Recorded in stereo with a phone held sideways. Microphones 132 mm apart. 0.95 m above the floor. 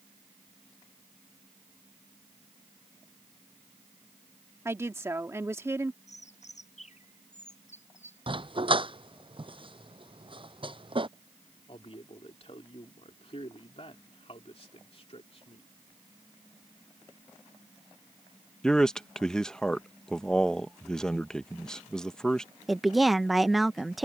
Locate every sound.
4.7 s a woman speaking: 20° right (ahead or behind)
6.1 s a bird: 60° left (ahead or behind)
8.3 s a dog barking: 40° right (ahead or behind)
11.7 s a man speaking: 50° left (ahead or behind)
18.6 s a man speaking: 5° left (ahead or behind)
22.7 s a woman speaking: centre (ahead or behind)